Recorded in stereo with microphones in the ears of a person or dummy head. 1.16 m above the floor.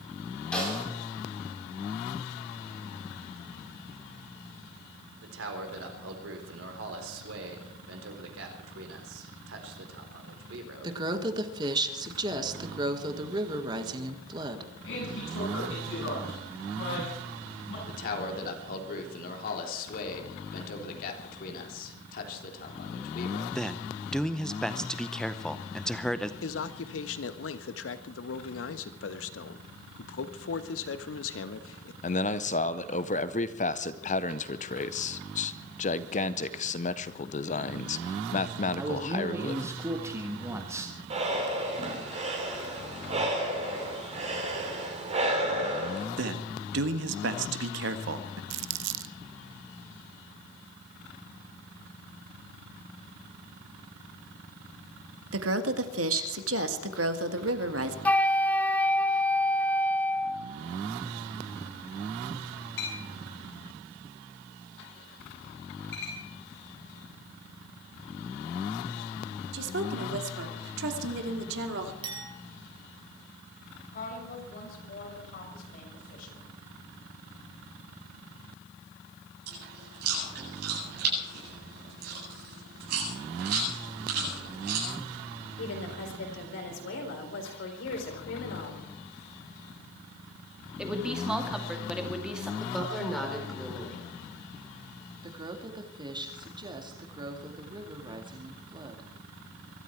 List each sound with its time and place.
0.5 s a snare drum: 10° left (ahead or behind), 10 m
5.2 s a man speaking: 80° right, 3.5 m
10.8 s a woman speaking: 25° right (ahead or behind), 1.5 m
14.8 s a man speaking: 85° left, 10 m
17.9 s a man speaking: 60° left (ahead or behind), 3.5 m
23.5 s a man speaking: 5° left (ahead or behind), 0.7 m
26.4 s a man speaking: 80° left, 1.2 m
32.0 s a man speaking: 35° left (ahead or behind), 0.7 m
38.8 s a man speaking: 15° right (ahead or behind), 1.5 m
41.1 s breathing: 40° right (ahead or behind), 2.5 m
46.2 s a man speaking: 70° right (ahead or behind), 1.4 m
48.5 s crumpling: 75° right (ahead or behind), 0.8 m
55.3 s a woman speaking: 80° right, 1.7 m
58.0 s a flute: 10° left (ahead or behind), 1.0 m
62.8 s a clink: 75° left (ahead or behind), 7 m
69.5 s a woman speaking: 70° right (ahead or behind), 2.5 m
72.0 s a clink: 30° right (ahead or behind), 6.5 m
73.9 s a woman speaking: 55° left (ahead or behind), 7.5 m
79.5 s chewing: 60° right (ahead or behind), 9 m
85.6 s a woman speaking: 70° left (ahead or behind), 4 m
90.8 s a woman speaking: 5° right (ahead or behind), 2.0 m
92.6 s a woman speaking: 5° left (ahead or behind), 4 m
95.2 s a woman speaking: 25° right (ahead or behind), 1.9 m